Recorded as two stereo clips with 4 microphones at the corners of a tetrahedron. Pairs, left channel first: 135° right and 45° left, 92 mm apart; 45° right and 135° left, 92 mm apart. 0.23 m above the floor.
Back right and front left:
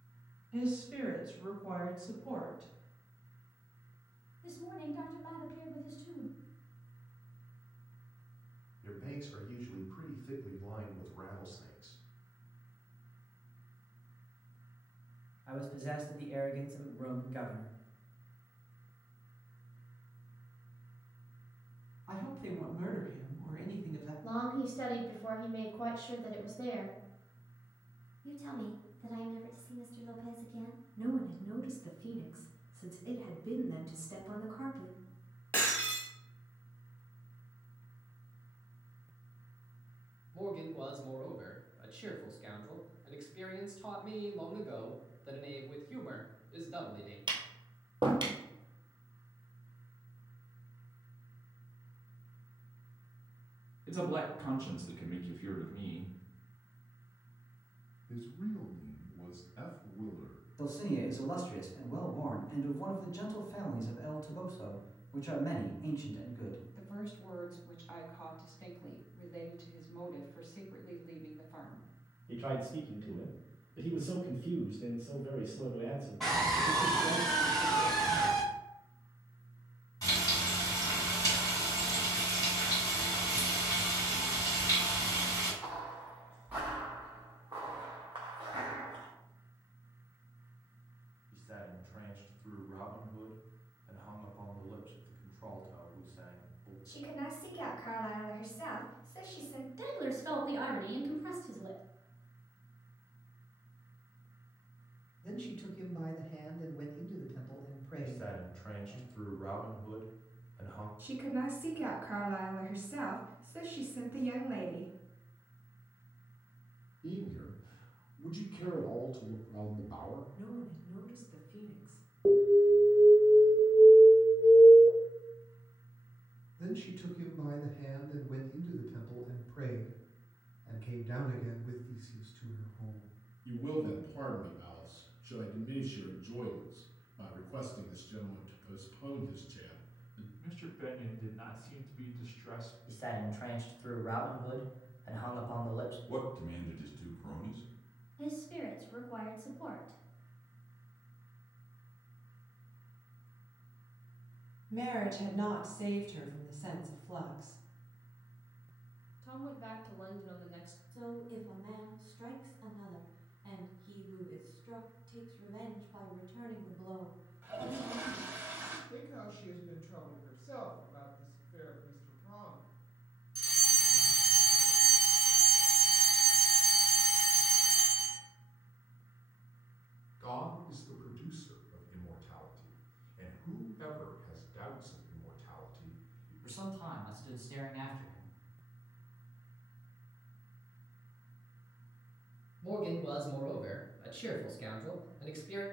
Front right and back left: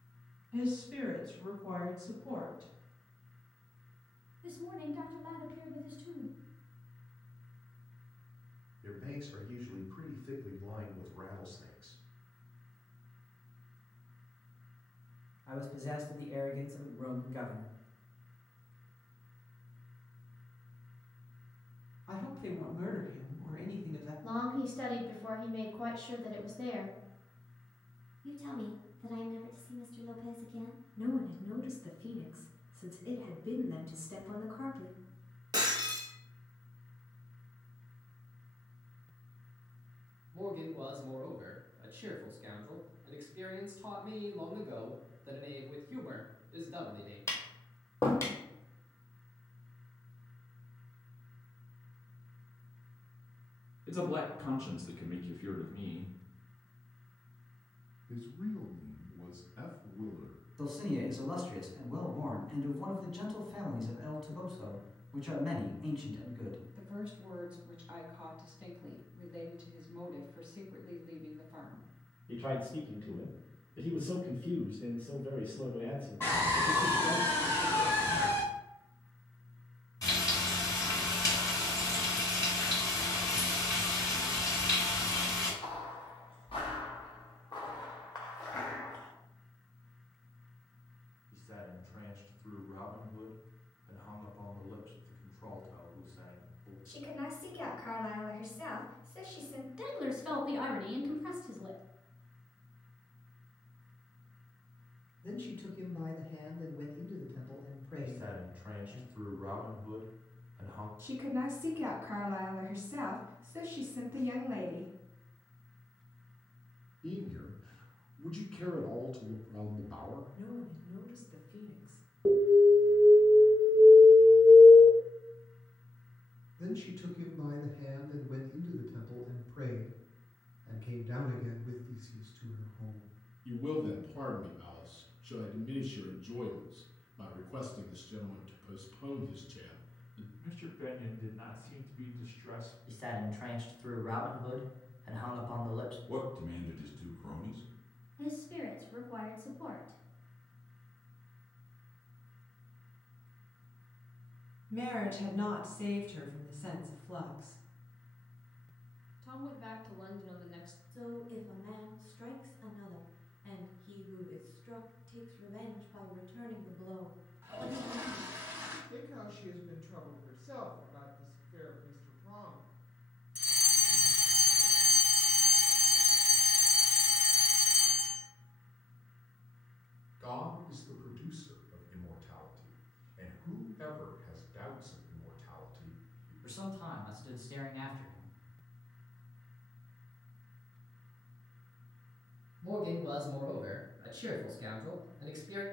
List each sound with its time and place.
0.5 s a woman speaking: 100° left, 1.2 m; by 2.7 s 40° right, 1.7 m
4.4 s a woman speaking: 170° right, 1.3 m
8.8 s a man speaking: 115° right, 1.3 m
15.5 s a man speaking: 25° right, 1.2 m
22.1 s a woman speaking: 10° right, 1.7 m
24.2 s a woman speaking: 125° right, 1.0 m
28.2 s a woman speaking: 35° left, 1.8 m
31.0 s a woman speaking: straight ahead, 1.8 m
35.5 s breaking glass: 165° left, 1.0 m
40.3 s a man speaking: 110° left, 1.1 m
47.3 s tapping: 15° left, 1.1 m
53.9 s a man speaking: straight ahead, 2 m
58.1 s a man speaking: 90° right, 1.5 m
60.6 s a man speaking: 135° right, 1.2 m
66.8 s a woman speaking: 150° right, 1.6 m
72.3 s a man speaking: 10° left, 1.2 m
76.2 s a scream: 50° right, 1.5 m
80.0 s frying: 90° right, 1.9 m
85.6 s footsteps: 40° right, 1.9 m; by 89.1 s 25° left, 1.6 m
91.3 s a man speaking: 10° right, 1.6 m
96.8 s a woman speaking: 105° right, 1.9 m
99.8 s a woman speaking: 55° left, 1.2 m
105.2 s a man speaking: 80° right, 1.4 m
108.0 s a man speaking: 165° left, 1.0 m
111.0 s a woman speaking: 95° left, 1.1 m
117.0 s a man speaking: 125° right, 1.6 m
120.3 s a woman speaking: 20° right, 1.8 m
122.2 s an alarm: 90° left, 0.7 m
126.6 s a man speaking: 80° right, 2.0 m
133.4 s a man speaking: 40° left, 1.7 m
140.4 s a man speaking: 35° right, 1.7 m
142.9 s a man speaking: 120° right, 1.1 m
146.1 s a man speaking: 150° right, 1.1 m
148.2 s a woman speaking: 85° right, 1.3 m
154.7 s a woman speaking: 15° left, 1.6 m
159.2 s a woman speaking: 115° right, 1.0 m
160.9 s a woman speaking: 15° left, 1.7 m
167.4 s a toilet flushing: 95° left, 0.7 m
168.9 s a woman speaking: 125° right, 1.0 m
173.3 s a fire alarm: 140° left, 2.0 m
180.2 s a man speaking: 105° right, 1.8 m
186.4 s a man speaking: 5° right, 1.6 m
192.6 s a man speaking: 145° left, 1.4 m